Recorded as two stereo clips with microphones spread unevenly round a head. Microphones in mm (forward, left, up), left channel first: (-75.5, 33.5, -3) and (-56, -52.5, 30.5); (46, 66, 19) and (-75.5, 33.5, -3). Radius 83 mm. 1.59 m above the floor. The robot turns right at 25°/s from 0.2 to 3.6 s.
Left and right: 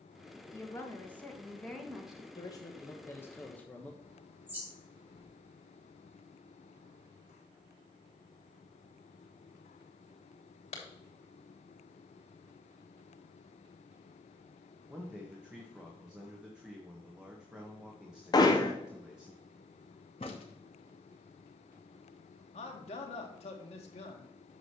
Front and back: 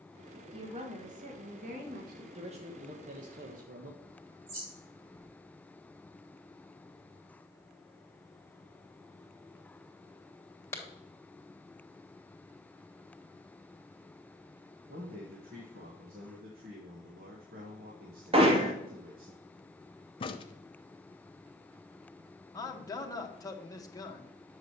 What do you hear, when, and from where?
0.5 s a woman speaking: 160° left, 2 m; by 2.2 s 160° right, 2 m
2.4 s a man speaking: 155° left, 1.2 m; by 3.9 s 175° right, 1.2 m
4.0 s a bird: 140° right, 3.5 m
10.7 s a clap: 80° left, 2.5 m
14.9 s a man speaking: 155° right, 1.7 m
18.3 s hammering: 150° left, 1.8 m
20.2 s a crack: 45° left, 0.7 m
22.5 s a man speaking: 75° left, 1.6 m